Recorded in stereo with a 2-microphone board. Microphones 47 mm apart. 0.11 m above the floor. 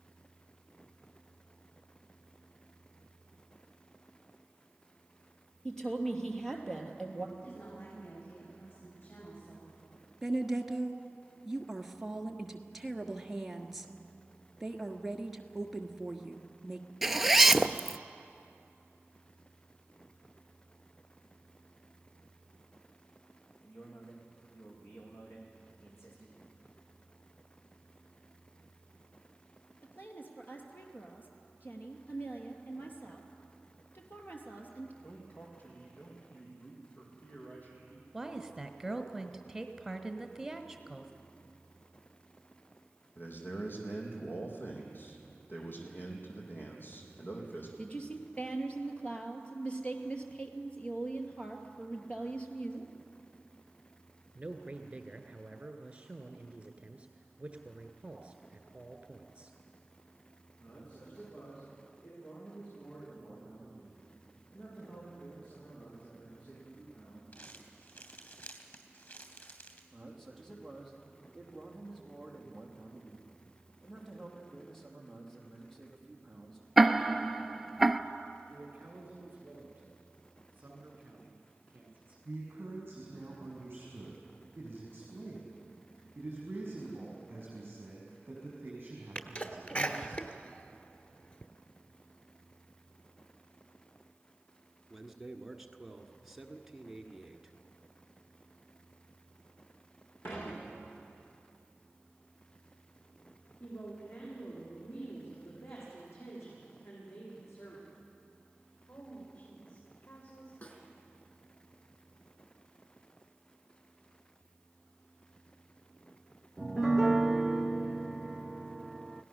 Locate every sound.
5.7 s a woman speaking: 10° left (ahead or behind), 3 m
7.4 s a woman speaking: 55° left (ahead or behind), 7 m
10.2 s a woman speaking: 5° right (ahead or behind), 1.4 m
17.0 s a zipper: 5° right (ahead or behind), 0.6 m
23.6 s a man speaking: 70° left (ahead or behind), 7 m
29.8 s a woman speaking: 45° left (ahead or behind), 3 m
35.0 s a man speaking: 40° left (ahead or behind), 5 m
38.1 s a woman speaking: centre (ahead or behind), 1.3 m
43.1 s a man speaking: 50° left (ahead or behind), 4.5 m
47.8 s a woman speaking: 25° left (ahead or behind), 2.5 m
54.4 s a man speaking: 25° right (ahead or behind), 1.4 m
60.6 s a man speaking: 35° left (ahead or behind), 8.5 m
67.3 s crumpling: 45° left (ahead or behind), 3 m
69.9 s a man speaking: centre (ahead or behind), 4.5 m
76.8 s ticking: centre (ahead or behind), 0.7 m
78.5 s a man speaking: 45° right (ahead or behind), 8 m
82.2 s a man speaking: 45° right (ahead or behind), 5 m
89.2 s a sneeze: 30° left (ahead or behind), 1.3 m
94.9 s a man speaking: 5° right (ahead or behind), 1.5 m
100.2 s dishes clattering: 60° left (ahead or behind), 4.5 m
103.6 s a woman speaking: 75° left (ahead or behind), 7.5 m
108.9 s a woman speaking: 60° left (ahead or behind), 7 m
110.6 s a snare drum: 40° left (ahead or behind), 3.5 m
116.6 s a piano: 5° left (ahead or behind), 0.9 m